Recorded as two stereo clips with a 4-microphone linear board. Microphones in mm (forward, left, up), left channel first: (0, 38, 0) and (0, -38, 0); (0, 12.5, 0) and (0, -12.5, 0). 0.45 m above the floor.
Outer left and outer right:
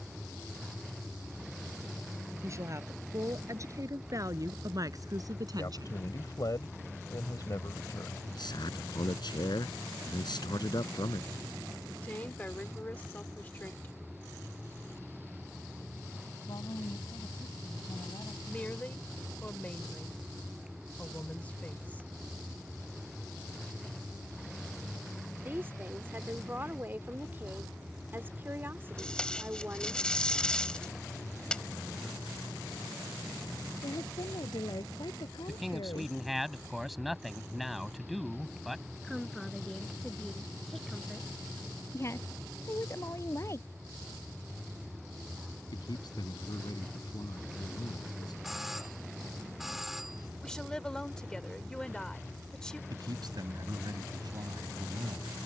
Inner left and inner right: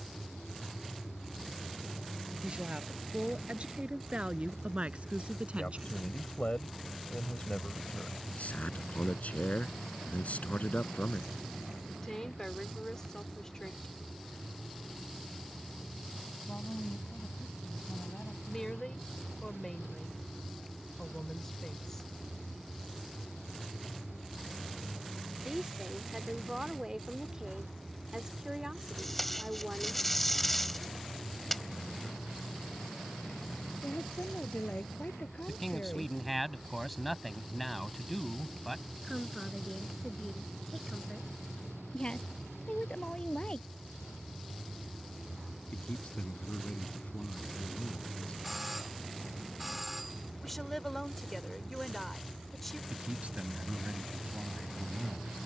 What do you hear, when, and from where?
2.4 s a woman speaking: 40° right (ahead or behind); by 6.0 s 60° right (ahead or behind)
5.6 s a man speaking: 55° left (ahead or behind)
8.3 s a man speaking: 70° left (ahead or behind)
12.0 s a woman speaking: 20° left (ahead or behind)
16.4 s a woman speaking: 70° left (ahead or behind)
18.5 s a woman speaking: 20° left (ahead or behind)
25.4 s a woman speaking: 30° right (ahead or behind)
29.0 s tape being pulled: 10° left (ahead or behind)
33.8 s a woman speaking: 70° left (ahead or behind)
35.5 s a man speaking: centre (ahead or behind)
39.0 s a woman speaking: 5° left (ahead or behind)
41.9 s a woman speaking: 40° left (ahead or behind)
45.7 s a man speaking: 65° left (ahead or behind)
48.4 s a doorbell: 5° right (ahead or behind)
50.4 s a woman speaking: 10° left (ahead or behind)
52.9 s a man speaking: 65° right (ahead or behind)